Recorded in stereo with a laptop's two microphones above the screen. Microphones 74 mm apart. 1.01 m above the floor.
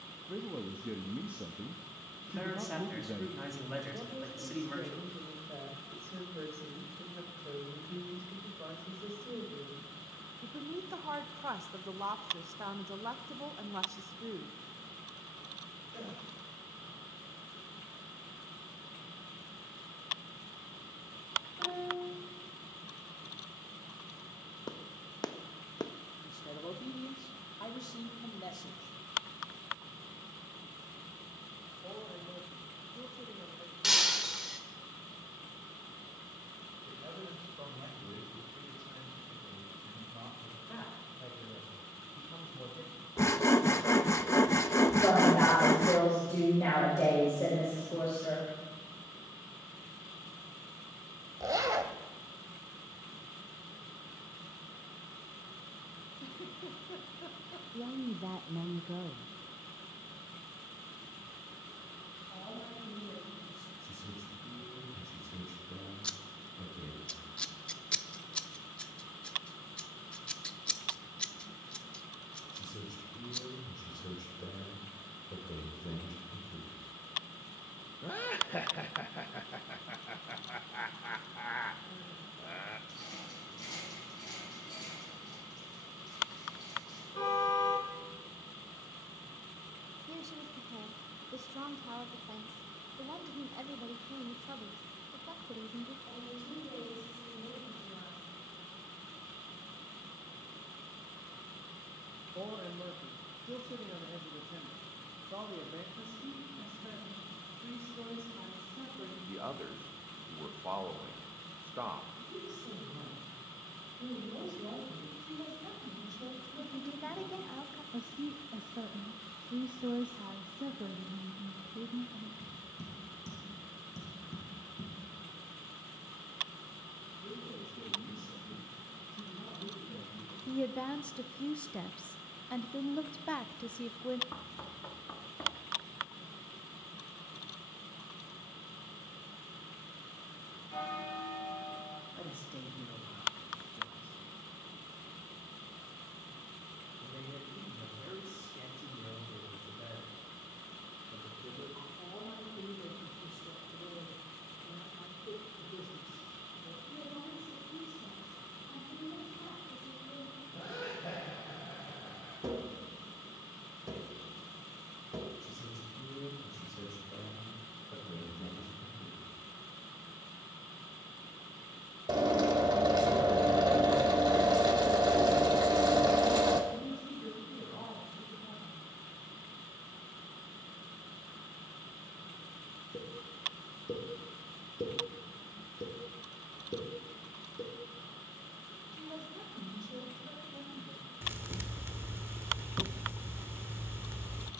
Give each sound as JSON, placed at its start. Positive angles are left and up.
{"t": 0.3, "sound": "a man speaking", "side_deg": -20, "distance_m": 1.2}
{"t": 2.3, "sound": "a man speaking", "side_deg": 0, "distance_m": 2.5}
{"t": 3.9, "sound": "a woman speaking", "side_deg": -35, "distance_m": 3.5}
{"t": 10.4, "sound": "a woman speaking", "side_deg": -45, "distance_m": 0.8}
{"t": 15.9, "sound": "a gasp", "side_deg": -85, "distance_m": 3.5}
{"t": 21.6, "sound": "a piano", "side_deg": 45, "distance_m": 7.0}
{"t": 24.7, "sound": "a clap", "side_deg": 60, "distance_m": 0.5}
{"t": 26.2, "sound": "a man speaking", "side_deg": 65, "distance_m": 1.7}
{"t": 31.8, "sound": "a man speaking", "side_deg": 0, "distance_m": 1.4}
{"t": 33.8, "sound": "breaking glass", "side_deg": -5, "distance_m": 2.5}
{"t": 36.9, "sound": "a man speaking", "side_deg": -85, "distance_m": 3.5}
{"t": 40.7, "sound": "a man speaking", "side_deg": 30, "distance_m": 5.5}
{"t": 43.2, "sound": "sawing", "side_deg": 40, "distance_m": 0.8}
{"t": 45.0, "sound": "a woman speaking", "side_deg": 45, "distance_m": 4.5}
{"t": 51.4, "sound": "a zipper", "side_deg": -50, "distance_m": 1.4}
{"t": 56.2, "sound": "a giggle", "side_deg": 85, "distance_m": 1.3}
{"t": 57.7, "sound": "a woman speaking", "side_deg": -35, "distance_m": 0.5}
{"t": 62.3, "sound": "a woman speaking", "side_deg": 75, "distance_m": 9.0}
{"t": 63.8, "sound": "a man speaking", "side_deg": -40, "distance_m": 7.5}
{"t": 66.0, "sound": "scissors", "side_deg": 15, "distance_m": 0.5}
{"t": 72.5, "sound": "a man speaking", "side_deg": 75, "distance_m": 3.5}
{"t": 78.0, "sound": "laughter", "side_deg": 25, "distance_m": 0.6}
{"t": 82.9, "sound": "a rattle", "side_deg": 70, "distance_m": 7.0}
{"t": 87.1, "sound": "a car horn", "side_deg": 85, "distance_m": 8.0}
{"t": 90.1, "sound": "a woman speaking", "side_deg": -45, "distance_m": 1.2}
{"t": 96.0, "sound": "a woman speaking", "side_deg": 70, "distance_m": 7.5}
{"t": 102.3, "sound": "a man speaking", "side_deg": -50, "distance_m": 1.4}
{"t": 106.0, "sound": "a woman speaking", "side_deg": -40, "distance_m": 9.5}
{"t": 109.3, "sound": "a man speaking", "side_deg": -25, "distance_m": 1.4}
{"t": 112.2, "sound": "a woman speaking", "side_deg": -65, "distance_m": 5.0}
{"t": 115.2, "sound": "a woman speaking", "side_deg": -70, "distance_m": 4.0}
{"t": 116.6, "sound": "a woman speaking", "side_deg": 10, "distance_m": 1.1}
{"t": 117.9, "sound": "a woman speaking", "side_deg": -75, "distance_m": 0.9}
{"t": 122.4, "sound": "tapping", "side_deg": 60, "distance_m": 4.5}
{"t": 127.2, "sound": "a man speaking", "side_deg": 75, "distance_m": 9.5}
{"t": 130.5, "sound": "a woman speaking", "side_deg": 15, "distance_m": 0.6}
{"t": 134.3, "sound": "knocking", "side_deg": 30, "distance_m": 1.6}
{"t": 140.7, "sound": "a bell", "side_deg": 60, "distance_m": 5.0}
{"t": 142.1, "sound": "a man speaking", "side_deg": 25, "distance_m": 1.7}
{"t": 147.0, "sound": "a man speaking", "side_deg": -65, "distance_m": 2.5}
{"t": 152.0, "sound": "a woman speaking", "side_deg": 80, "distance_m": 2.5}
{"t": 156.8, "sound": "a woman speaking", "side_deg": 85, "distance_m": 9.0}
{"t": 160.5, "sound": "laughter", "side_deg": 75, "distance_m": 6.5}
{"t": 162.4, "sound": "tapping", "side_deg": -50, "distance_m": 0.8}
{"t": 165.4, "sound": "a man speaking", "side_deg": 60, "distance_m": 7.0}
{"t": 172.1, "sound": "a drill", "side_deg": -75, "distance_m": 1.5}
{"t": 176.7, "sound": "a woman speaking", "side_deg": 70, "distance_m": 7.0}
{"t": 182.9, "sound": "a pop", "side_deg": 65, "distance_m": 4.5}
{"t": 188.9, "sound": "a woman speaking", "side_deg": -70, "distance_m": 4.0}
{"t": 191.2, "sound": "a thud", "side_deg": -30, "distance_m": 0.7}